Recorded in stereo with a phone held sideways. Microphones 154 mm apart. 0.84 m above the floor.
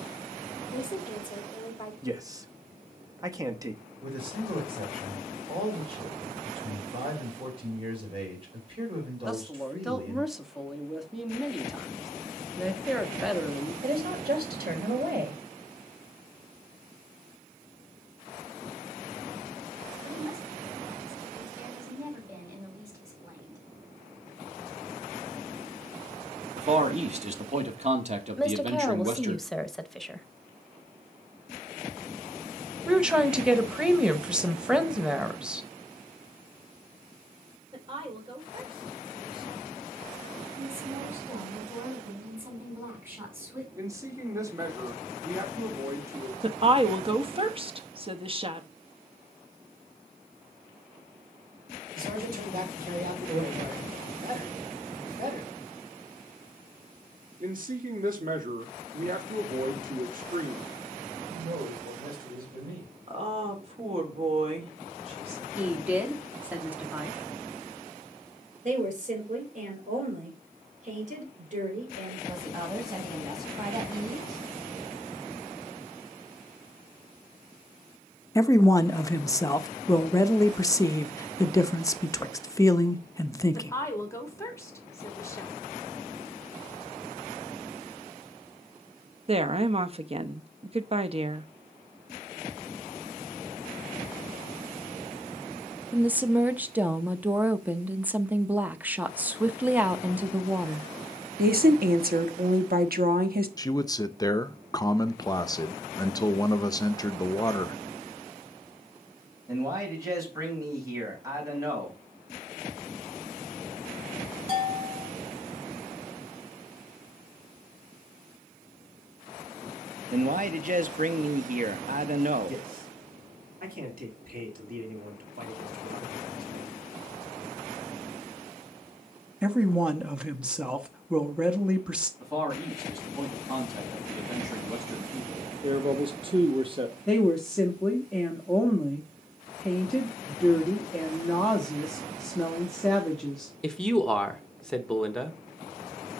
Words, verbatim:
Recent answer failing by... Yes. I can take. With a single exception, all the children between five and fourteen years of age appear to have indulged Thus the Lord dealt mercifully with me many times, and I fared better than... It is not just to turn him away. We must realize that there has never been in the least explained. Far East is the point of contact of Mister the adventuring Carroll will Western... see you, sir, said Fisher. We were trying to get a premium for some friends of ours. But I will go first. The small stone before opened and something black shot swiftly. In seeking this measure, we have to avoid two. But I will go first, said the shadow. The sergeant turned back to carry out the order. Better. Better. In seeking this measure, we have to avoid two extremes. Who knows what mystery is beneath? Ah, poor boy. He did, said Mister Pike. They were simply and only painted, dirty, and was the other sending a message by that means? Every one of himself will readily perceive the difference betwixt feeling and thinking. But I will go first, said the shadow. There, I am off again. Goodbye, dear. In the submerged dome, a door opened and something black shot swiftly out into the water. Mason answered only by drawing his... She would sit there, calm and placid, until one of us entered the water. Then why did you just bring me here? I don't know. Then why did you just bring me here? I don't know. Yes. I can't take pay to lead anyone to fight against another. Every one of himself will readily perceive. The Far East is the point of contact of the adventuring Western people. Air bubbles, too, were set. They were simply and only painted, dirty, and nauseous smelling savages. If you are, said Belinda.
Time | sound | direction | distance
0.7 | a woman speaking | 30° left (ahead or behind) | 1.7 m
2.0 | a man speaking | 25° right (ahead or behind) | 1.1 m
4.0 | a man speaking | 35° right (ahead or behind) | 4.5 m
9.2 | a man speaking | centre (ahead or behind) | 1.1 m
13.8 | a woman speaking | 80° right | 3 m
20.0 | a woman speaking | 20° right (ahead or behind) | 5.5 m
26.6 | a man speaking | 45° right (ahead or behind) | 1.2 m
28.4 | a woman speaking | centre (ahead or behind) | 0.8 m
32.9 | a woman speaking | 5° right (ahead or behind) | 0.9 m
37.7 | a woman speaking | 35° right (ahead or behind) | 3.5 m
40.5 | a woman speaking | 15° right (ahead or behind) | 5.5 m
43.8 | a man speaking | 20° right (ahead or behind) | 2.5 m
46.4 | a woman speaking | 35° right (ahead or behind) | 1.0 m
52.0 | a man speaking | 70° right (ahead or behind) | 3.5 m
57.4 | a man speaking | 60° right (ahead or behind) | 1.8 m
61.3 | a man speaking | 75° right (ahead or behind) | 4 m
63.1 | a woman speaking | 40° right (ahead or behind) | 3 m
65.6 | a woman speaking | 10° right (ahead or behind) | 1.6 m
68.6 | a woman speaking | 55° right (ahead or behind) | 3.5 m
72.3 | a woman speaking | 25° right (ahead or behind) | 4 m
78.3 | a man speaking | 20° left (ahead or behind) | 0.7 m
83.5 | a woman speaking | 20° left (ahead or behind) | 2 m
89.3 | a woman speaking | 40° right (ahead or behind) | 0.6 m
95.9 | a woman speaking | 10° right (ahead or behind) | 0.7 m
101.4 | a woman speaking | 75° right (ahead or behind) | 1.0 m
103.6 | a man speaking | 25° left (ahead or behind) | 0.6 m
109.5 | a man speaking | 20° right (ahead or behind) | 4.5 m
114.5 | a bell | 45° right (ahead or behind) | 3 m
120.1 | a man speaking | 60° right (ahead or behind) | 0.6 m
122.5 | a man speaking | 70° right (ahead or behind) | 2 m
129.4 | a man speaking | 5° right (ahead or behind) | 1.0 m
132.2 | a man speaking | 20° right (ahead or behind) | 4.5 m
135.6 | a man speaking | 35° right (ahead or behind) | 0.7 m
137.1 | a woman speaking | 5° left (ahead or behind) | 1.1 m
143.6 | a man speaking | 5° left (ahead or behind) | 1.0 m